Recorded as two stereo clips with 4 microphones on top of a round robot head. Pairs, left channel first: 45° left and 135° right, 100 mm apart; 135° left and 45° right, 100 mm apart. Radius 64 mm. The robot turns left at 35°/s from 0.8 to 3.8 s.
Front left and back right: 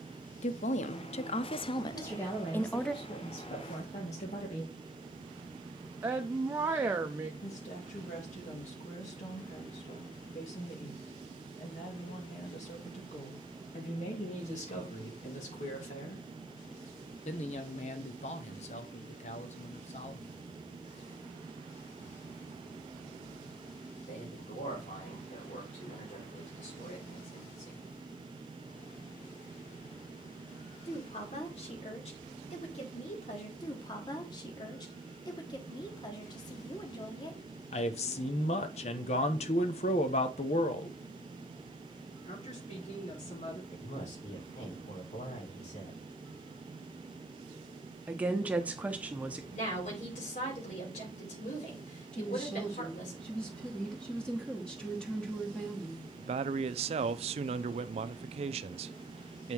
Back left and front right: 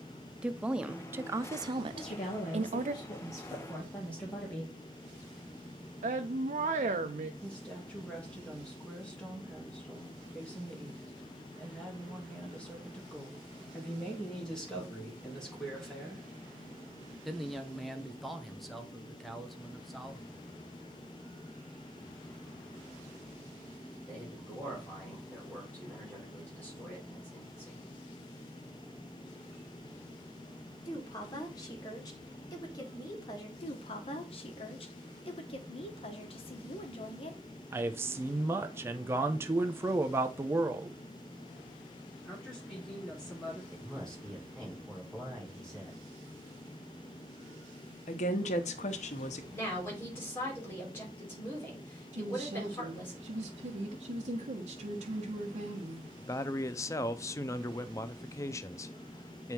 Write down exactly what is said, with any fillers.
Duke William took off his helmet Mister Galloway in order to witness put forth by Mister Butterby. Admire me. The statue rested on a square stone pedestal facing the east, and had in one hand a serpent of gold. Have you made any discovery in this queer affair? Then the young man bethought himself of the talisman of Solomon. They glorifying their work too energetically to destroy it in its infancy. Do, Papa, she urged. It would give me pleasure. Do, Papa, she urged. It would give me pleasure to see you enjoying it. I have seen much and gone to and fro about the world. After speaking of some other things. It must be a paint or a flag, he said. Again, Jed's question was... Now, when he decidedly objected to moving, it would have been heartless. She was pitied. She was encouraged to return to her family. The battery itself soon underwent modifications.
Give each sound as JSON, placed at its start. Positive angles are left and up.
{"t": 0.4, "sound": "a woman speaking", "azimuth_deg": 35, "distance_m": 0.7}
{"t": 1.9, "sound": "a woman speaking", "azimuth_deg": 120, "distance_m": 1.9}
{"t": 6.0, "sound": "a woman speaking", "azimuth_deg": -65, "distance_m": 0.6}
{"t": 7.4, "sound": "a woman speaking", "azimuth_deg": 55, "distance_m": 2.5}
{"t": 13.7, "sound": "a man speaking", "azimuth_deg": 50, "distance_m": 3.0}
{"t": 17.2, "sound": "a man speaking", "azimuth_deg": 45, "distance_m": 0.9}
{"t": 24.1, "sound": "a man speaking", "azimuth_deg": 60, "distance_m": 4.5}
{"t": 30.9, "sound": "a woman speaking", "azimuth_deg": 80, "distance_m": 2.0}
{"t": 33.6, "sound": "a woman speaking", "azimuth_deg": 100, "distance_m": 1.3}
{"t": 37.7, "sound": "a man speaking", "azimuth_deg": 25, "distance_m": 0.7}
{"t": 42.2, "sound": "a woman speaking", "azimuth_deg": 50, "distance_m": 5.5}
{"t": 43.7, "sound": "a man speaking", "azimuth_deg": 50, "distance_m": 6.5}
{"t": 48.1, "sound": "a woman speaking", "azimuth_deg": 150, "distance_m": 1.0}
{"t": 49.5, "sound": "a woman speaking", "azimuth_deg": 65, "distance_m": 4.0}
{"t": 52.1, "sound": "a woman speaking", "azimuth_deg": -35, "distance_m": 1.4}
{"t": 56.2, "sound": "a man speaking", "azimuth_deg": -165, "distance_m": 0.5}